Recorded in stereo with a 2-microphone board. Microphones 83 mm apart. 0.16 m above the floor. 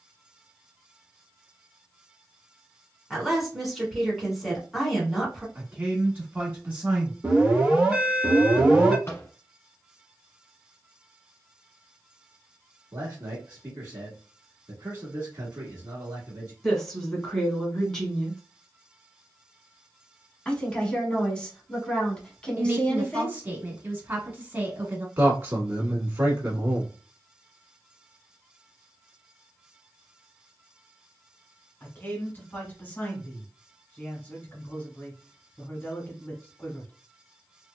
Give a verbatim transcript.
At last Mister Peterkin said, "I am not pr- I came to fight the sign." Last night the speaker said, "The curse of this country is not a lack of education." This was the cradle of her genius. I think I hear a noise. Look round. Can you In see anything? Making a false statement, it was proper to say over the stocks on them and frank them home. "I came to fight beside thee," she answered composedly, though her delicate lips quivered.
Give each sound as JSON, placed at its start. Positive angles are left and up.
{"t": 3.1, "sound": "a woman speaking", "side_deg": 0, "distance_m": 1.5}
{"t": 5.5, "sound": "a man speaking", "side_deg": -25, "distance_m": 1.2}
{"t": 7.2, "sound": "an alarm", "side_deg": -20, "distance_m": 1.1}
{"t": 9.1, "sound": "a microwave", "side_deg": 30, "distance_m": 1.2}
{"t": 12.9, "sound": "a man speaking", "side_deg": -30, "distance_m": 1.3}
{"t": 16.6, "sound": "a woman speaking", "side_deg": 5, "distance_m": 1.2}
{"t": 20.4, "sound": "a woman speaking", "side_deg": 15, "distance_m": 1.0}
{"t": 22.6, "sound": "a woman speaking", "side_deg": -25, "distance_m": 1.2}
{"t": 25.2, "sound": "a man speaking", "side_deg": -25, "distance_m": 1.3}
{"t": 31.8, "sound": "a man speaking", "side_deg": 25, "distance_m": 1.1}